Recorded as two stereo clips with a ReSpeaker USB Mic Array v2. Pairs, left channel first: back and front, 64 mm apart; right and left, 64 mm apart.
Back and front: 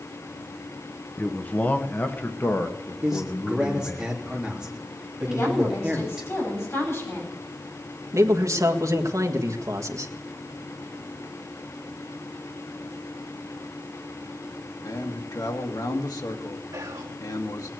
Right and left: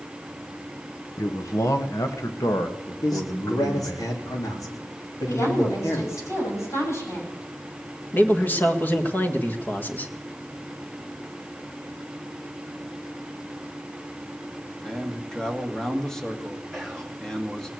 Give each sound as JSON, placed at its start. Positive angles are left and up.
{"t": 1.2, "sound": "a man speaking", "azimuth_deg": -110, "distance_m": 0.8}
{"t": 3.0, "sound": "a man speaking", "azimuth_deg": -80, "distance_m": 3.5}
{"t": 5.3, "sound": "a woman speaking", "azimuth_deg": -130, "distance_m": 9.0}
{"t": 8.1, "sound": "a man speaking", "azimuth_deg": -30, "distance_m": 1.6}
{"t": 14.8, "sound": "a man speaking", "azimuth_deg": -170, "distance_m": 2.0}
{"t": 16.7, "sound": "whispering", "azimuth_deg": 0, "distance_m": 1.1}